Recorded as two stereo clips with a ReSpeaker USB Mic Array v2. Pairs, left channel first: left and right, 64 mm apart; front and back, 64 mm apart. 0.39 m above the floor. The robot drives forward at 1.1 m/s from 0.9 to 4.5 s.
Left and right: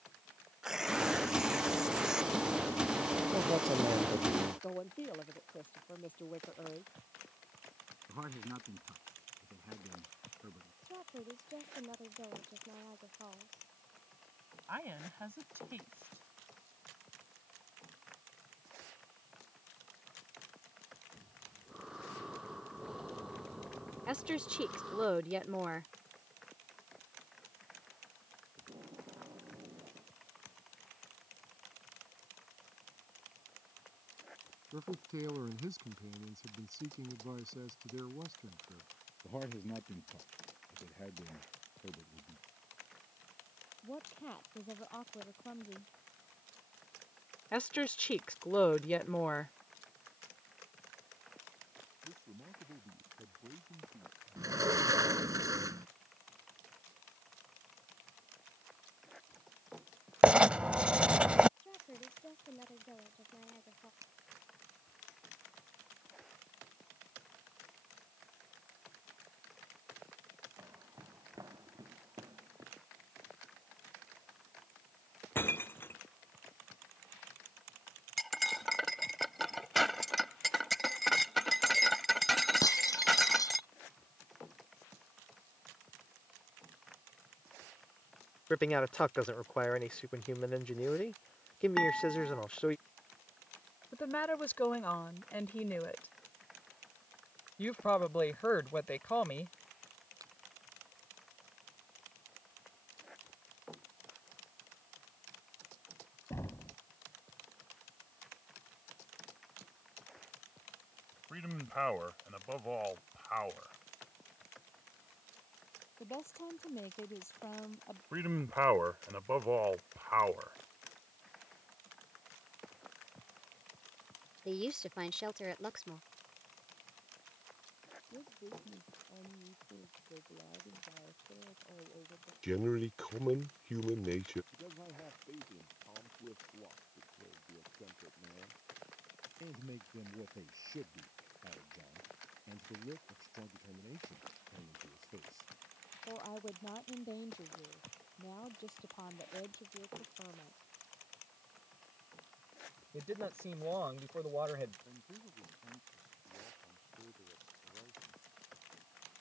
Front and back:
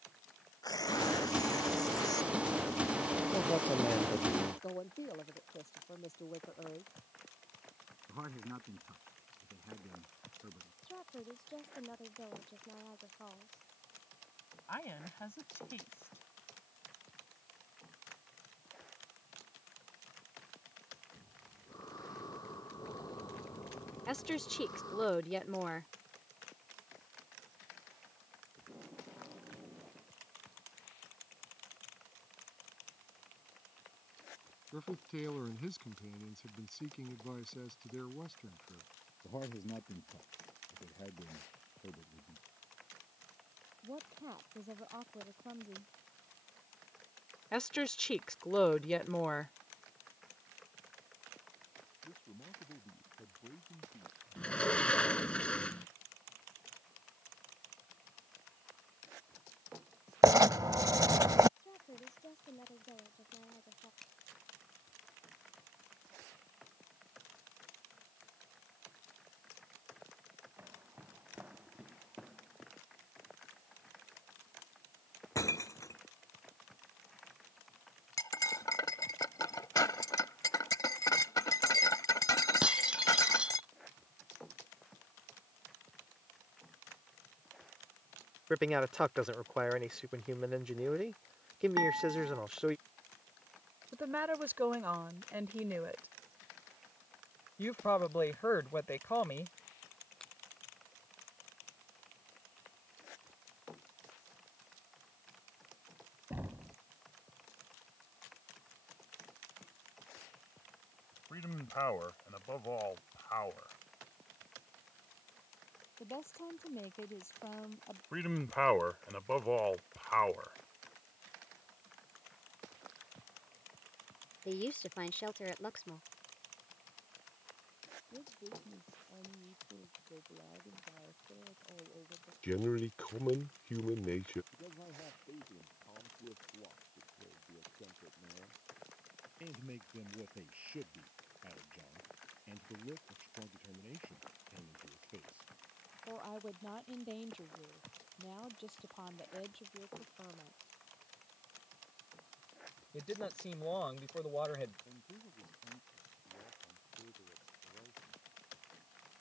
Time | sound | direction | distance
0.6 | tearing paper | 10° right | ?
3.3 | a man speaking | 65° right | ?
4.6 | a woman speaking | 25° left | ?
8.1 | a man speaking | 135° right | ?
10.8 | a woman speaking | 80° right | ?
14.7 | a woman speaking | 45° right | ?
21.1 | breathing | 10° right | ?
24.1 | a woman speaking | 80° right | ?
28.6 | tape being pulled | 110° right | ?
34.7 | a man speaking | 85° right | ?
39.2 | a man speaking | 25° left | ?
43.8 | a woman speaking | 150° left | ?
47.5 | a woman speaking | 65° left | ?
52.0 | a man speaking | 70° right | ?
54.4 | a sliding door | 75° right | ?
60.2 | writing | 165° right | ?
61.6 | a woman speaking | 15° left | ?
64.0 | a finger snap | 85° right | ?
70.6 | footsteps | 130° right | ?
75.3 | breaking glass | 35° left | ?
78.2 | cutlery clinking | straight ahead | ?
82.6 | dishes clattering | 105° left | ?
88.5 | a man speaking | 120° left | ?
91.8 | dishes clattering | 165° left | ?
93.9 | a woman speaking | 135° left | ?
97.6 | a woman speaking | 35° left | ?
100.2 | a finger snap | 80° right | ?
106.3 | knocking | 125° left | ?
111.3 | a man speaking | 5° right | ?
116.0 | a woman speaking | 45° left | ?
118.1 | a man speaking | 90° right | ?
124.5 | a woman speaking | 30° right | ?
128.1 | a woman speaking | 90° left | ?
132.4 | a man speaking | 25° right | ?
134.5 | a man speaking | 15° left | ?
139.4 | a man speaking | 115° right | ?
146.1 | a woman speaking | 90° left | ?
152.9 | a man speaking | 70° right | ?
154.8 | a man speaking | 15° right | ?